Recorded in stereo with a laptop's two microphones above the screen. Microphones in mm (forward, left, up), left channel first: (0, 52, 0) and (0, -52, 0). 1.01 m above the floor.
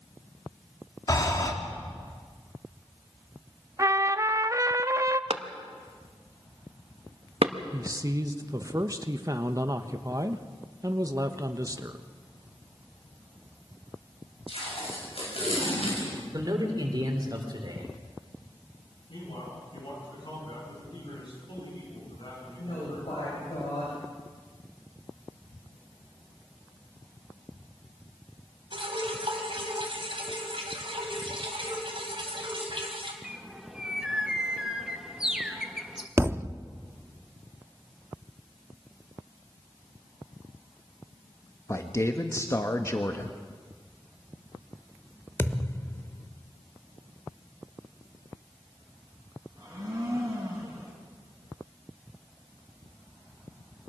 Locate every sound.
1.1 s breathing: 40° left (ahead or behind), 2 m
3.8 s a trumpet: 30° right (ahead or behind), 0.7 m
5.3 s a clap: 75° right (ahead or behind), 1.1 m
7.7 s a man speaking: 35° right (ahead or behind), 1.1 m
14.5 s tape being pulled: 80° left, 6.5 m
16.3 s a man speaking: 40° right (ahead or behind), 2.5 m
19.1 s a man speaking: 60° left (ahead or behind), 9 m
22.6 s a woman speaking: 75° left (ahead or behind), 6.5 m
28.7 s dripping: 60° right (ahead or behind), 2.5 m
33.2 s a bird: 5° right (ahead or behind), 1.0 m
36.2 s a thud: 25° right (ahead or behind), 0.5 m
41.7 s a man speaking: 30° left (ahead or behind), 1.2 m
45.4 s a thud: 25° left (ahead or behind), 0.8 m
49.5 s a blender: 35° right (ahead or behind), 4 m